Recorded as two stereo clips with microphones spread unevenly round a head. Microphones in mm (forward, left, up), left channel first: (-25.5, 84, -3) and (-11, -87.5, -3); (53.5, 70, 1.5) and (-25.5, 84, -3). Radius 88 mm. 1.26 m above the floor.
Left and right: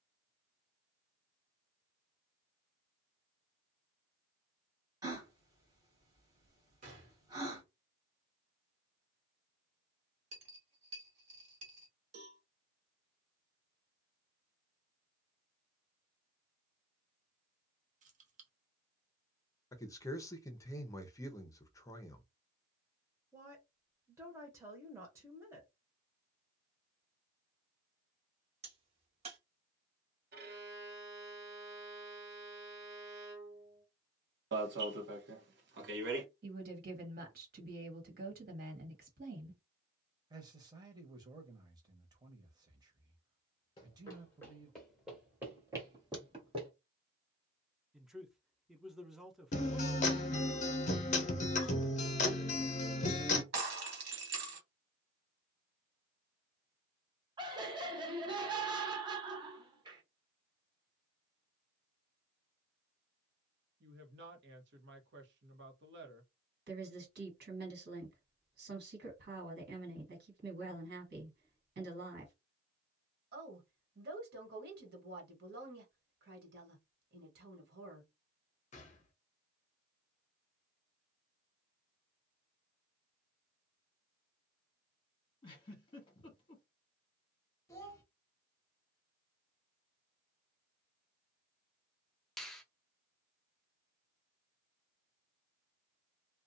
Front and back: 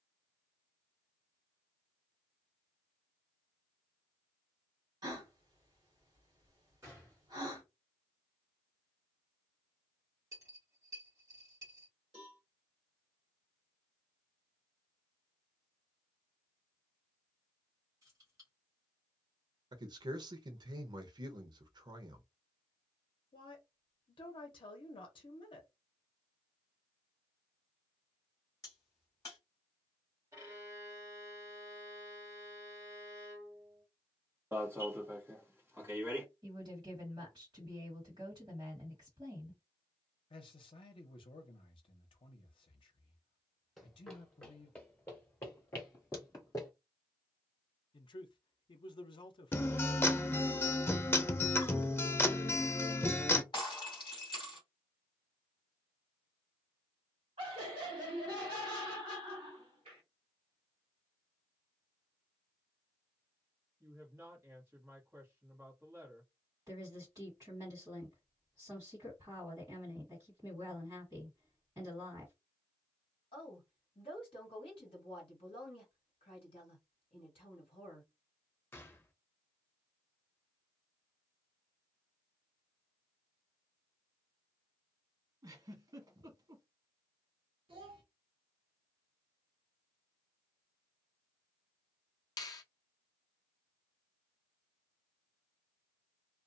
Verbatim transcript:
I can scarcely contain my feelings of triumph. Why, don't I tell you not two minutes? Loud soldier back here. Okay, you ready? He would have given much to be able to go to the man and explain. As society was organized in the twentieth century, I do not believe... In truth, it was the result of... You have not answered my question about the letter. There is this deep, tremendous link. Some secret power they emanate that keeps me well and happy and alive. Oh, those don't go into the Bois de Boulogne, cried Adela in a tone of horror.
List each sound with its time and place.
5.0 s a gasp: 150° right, 1.4 m
6.8 s a gunshot: 125° right, 1.5 m
10.3 s a dropped coin: 130° right, 1.5 m
12.1 s a cowbell: 105° right, 1.3 m
18.0 s keys jangling: 130° right, 0.8 m
19.7 s a man speaking: 165° left, 0.6 m
23.3 s a woman speaking: 10° right, 0.7 m
28.6 s a crack: 45° right, 1.0 m
30.3 s a violin: 120° right, 1.6 m
34.5 s an alarm: 110° right, 0.9 m
36.4 s a woman speaking: 125° right, 1.6 m
40.3 s a man speaking: 15° right, 0.8 m
43.8 s running footsteps: 70° left, 1.3 m; by 46.7 s 45° right, 1.7 m
47.9 s a man speaking: 5° left, 0.5 m
49.5 s a guitar: 45° left, 0.6 m
53.5 s breaking glass: 60° right, 1.4 m
57.4 s laughter: 150° right, 1.0 m
63.8 s a woman speaking: 110° right, 0.9 m
66.7 s a woman speaking: 120° right, 1.6 m
73.3 s a woman speaking: 45° right, 1.2 m
78.7 s a gunshot: 50° left, 0.7 m
85.4 s a giggle: 150° left, 1.0 m
87.7 s a child speaking: 170° left, 1.2 m
92.4 s a finger snap: 10° left, 0.5 m